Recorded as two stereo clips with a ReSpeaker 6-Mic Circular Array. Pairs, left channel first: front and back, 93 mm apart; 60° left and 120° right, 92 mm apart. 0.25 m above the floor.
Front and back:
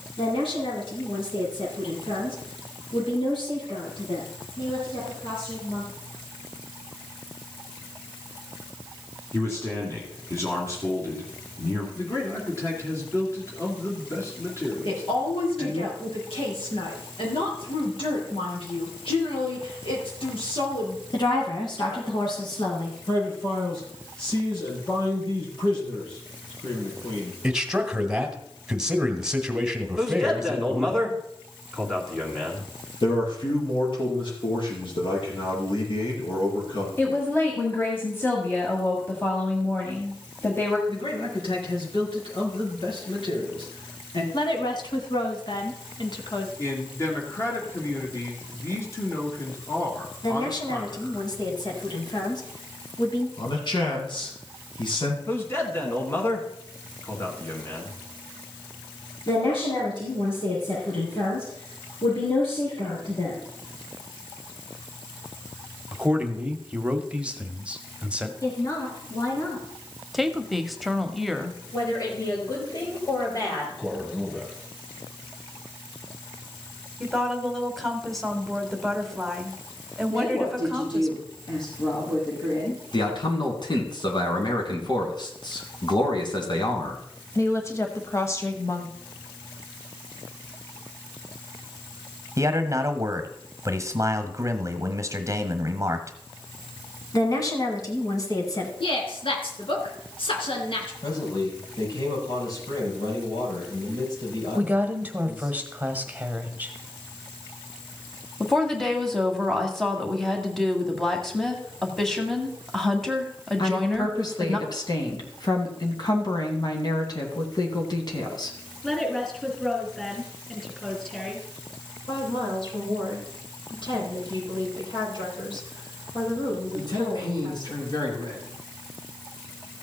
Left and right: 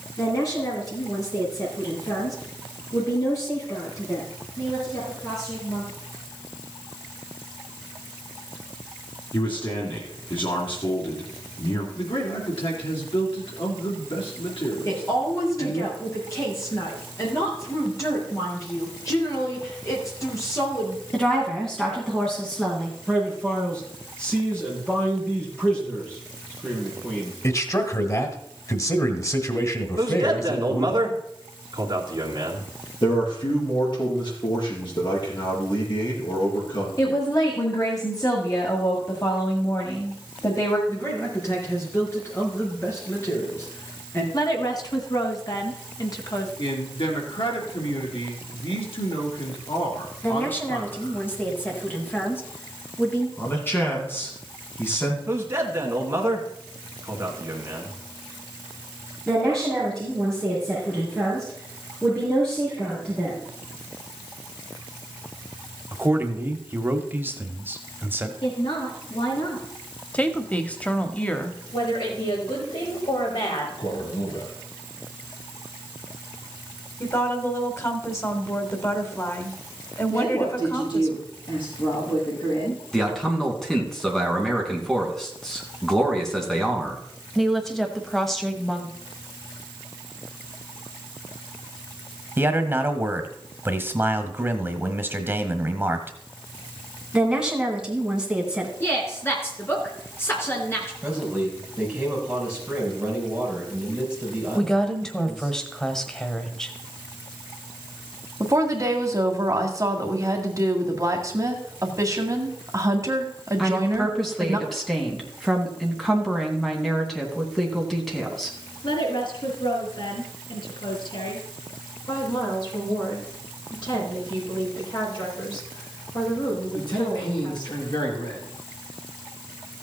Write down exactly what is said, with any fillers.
Their nationality, once they had set foot in France, would be no safeguard to them. They lifted up a prostrate monk. He was standing, his arms folded, near... The great architect has built it of the best materials. They always dig and out with a case knife, and not through dirt, mind you. Generally, it's through solid... The driver started the horses slowly. Private files, seize and bind these prisoners, screamed the Queen. It struck her that, considering the situation of affairs... Who's dead then, old mother? Called out the young man. There are few mortal misfortunes that I cannot alleviate or overcome. It was late when Grace and Sylvia awoke the following morning. That they were... The great architect has built it of the best materials. And let it rest with Rose, then, interposed. In democratic communities, these two notions are... Their nationality, once they had set foot in France, would be... On a chance, he sent... Who's dead then, old mother? Called out the young man. Their nationality, once they had set foot in France, would be no safeguard to them. Accordingly, he wrote these things and sent... If not, why not? Tape of the external ear. Whether it be a good thing or a bad. He thought of the little compass on board the Butterfly and wondered what if a compass... Did you do? Asked Rob with a grin. The autumnal tints of our American forests, glorious as they are. And he lifted up the prostrate monk. He uttered not a word, but he smiled grimly when Mister Damon remarked, Their nationality, once they had said... Yes, that's the book. Such a natural... Presently, they came upon a spring of running water in the midst of the... We got into our first-class carriage. Before the day was over, I saw that we had to do with a blacksmith, a fisherman, a hunter, a joiner... I purposely not... abstained from encumbering my narrative with legal details. Let it rest with Rose, then, interposed Harry. Five miles from Ward. Ten, if you believe the cab drivers. By the room, Lieutenant Haynes turned very red.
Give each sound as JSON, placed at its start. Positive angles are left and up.
{"t": 0.2, "sound": "a woman speaking", "azimuth_deg": 10, "distance_m": 7.0}
{"t": 4.6, "sound": "a woman speaking", "azimuth_deg": 15, "distance_m": 4.5}
{"t": 9.3, "sound": "a man speaking", "azimuth_deg": 55, "distance_m": 2.5}
{"t": 11.9, "sound": "a man speaking", "azimuth_deg": 55, "distance_m": 3.0}
{"t": 14.8, "sound": "a woman speaking", "azimuth_deg": 10, "distance_m": 4.5}
{"t": 21.1, "sound": "a woman speaking", "azimuth_deg": -20, "distance_m": 1.9}
{"t": 23.1, "sound": "a man speaking", "azimuth_deg": -20, "distance_m": 5.5}
{"t": 27.4, "sound": "a man speaking", "azimuth_deg": 100, "distance_m": 1.4}
{"t": 30.0, "sound": "a man speaking", "azimuth_deg": -85, "distance_m": 3.0}
{"t": 33.0, "sound": "a man speaking", "azimuth_deg": 30, "distance_m": 5.0}
{"t": 37.0, "sound": "a woman speaking", "azimuth_deg": 50, "distance_m": 1.9}
{"t": 40.9, "sound": "a man speaking", "azimuth_deg": 5, "distance_m": 4.5}
{"t": 44.3, "sound": "a woman speaking", "azimuth_deg": 25, "distance_m": 1.8}
{"t": 46.6, "sound": "a man speaking", "azimuth_deg": 60, "distance_m": 3.0}
{"t": 50.2, "sound": "a woman speaking", "azimuth_deg": 0, "distance_m": 2.0}
{"t": 53.4, "sound": "a man speaking", "azimuth_deg": 0, "distance_m": 2.5}
{"t": 55.3, "sound": "a man speaking", "azimuth_deg": -60, "distance_m": 2.5}
{"t": 59.3, "sound": "a woman speaking", "azimuth_deg": -25, "distance_m": 4.5}
{"t": 65.9, "sound": "a man speaking", "azimuth_deg": -125, "distance_m": 1.1}
{"t": 68.4, "sound": "a woman speaking", "azimuth_deg": 45, "distance_m": 3.0}
{"t": 70.1, "sound": "a woman speaking", "azimuth_deg": 95, "distance_m": 0.9}
{"t": 71.7, "sound": "a woman speaking", "azimuth_deg": 45, "distance_m": 6.0}
{"t": 73.8, "sound": "a man speaking", "azimuth_deg": 80, "distance_m": 4.0}
{"t": 77.0, "sound": "a woman speaking", "azimuth_deg": 85, "distance_m": 1.7}
{"t": 80.1, "sound": "a woman speaking", "azimuth_deg": 25, "distance_m": 7.0}
{"t": 82.9, "sound": "a man speaking", "azimuth_deg": -25, "distance_m": 2.5}
{"t": 87.3, "sound": "a woman speaking", "azimuth_deg": -25, "distance_m": 1.1}
{"t": 92.4, "sound": "a man speaking", "azimuth_deg": -165, "distance_m": 1.2}
{"t": 97.1, "sound": "a woman speaking", "azimuth_deg": -40, "distance_m": 2.5}
{"t": 98.8, "sound": "a woman speaking", "azimuth_deg": 0, "distance_m": 3.5}
{"t": 101.0, "sound": "a man speaking", "azimuth_deg": -40, "distance_m": 5.5}
{"t": 104.5, "sound": "a woman speaking", "azimuth_deg": 135, "distance_m": 1.3}
{"t": 108.4, "sound": "a woman speaking", "azimuth_deg": -85, "distance_m": 1.9}
{"t": 113.6, "sound": "a woman speaking", "azimuth_deg": -25, "distance_m": 2.0}
{"t": 118.8, "sound": "a woman speaking", "azimuth_deg": 80, "distance_m": 4.5}
{"t": 122.1, "sound": "a woman speaking", "azimuth_deg": 25, "distance_m": 8.0}
{"t": 126.7, "sound": "a man speaking", "azimuth_deg": 35, "distance_m": 3.0}